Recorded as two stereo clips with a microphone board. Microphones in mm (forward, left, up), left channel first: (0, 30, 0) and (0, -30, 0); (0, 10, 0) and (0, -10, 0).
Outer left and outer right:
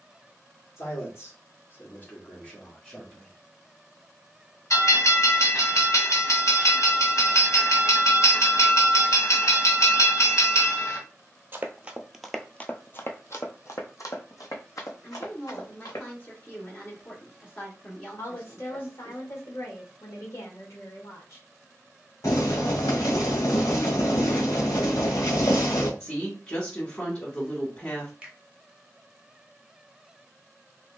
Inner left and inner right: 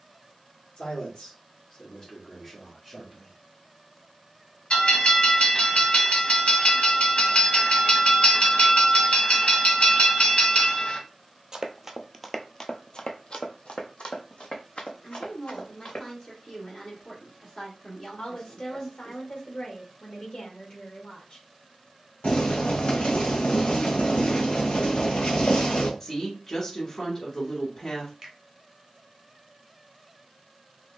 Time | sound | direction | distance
0.8 | a man speaking | 50° left (ahead or behind) | 1.8 m
4.7 | a bell | 60° left (ahead or behind) | 0.9 m
11.5 | running footsteps | 35° right (ahead or behind) | 0.7 m
15.0 | a woman speaking | 30° left (ahead or behind) | 1.4 m
18.2 | a woman speaking | 60° left (ahead or behind) | 1.6 m
22.2 | boiling | 70° left (ahead or behind) | 1.5 m
26.0 | a woman speaking | 20° left (ahead or behind) | 1.4 m
28.2 | a finger snap | 15° right (ahead or behind) | 1.1 m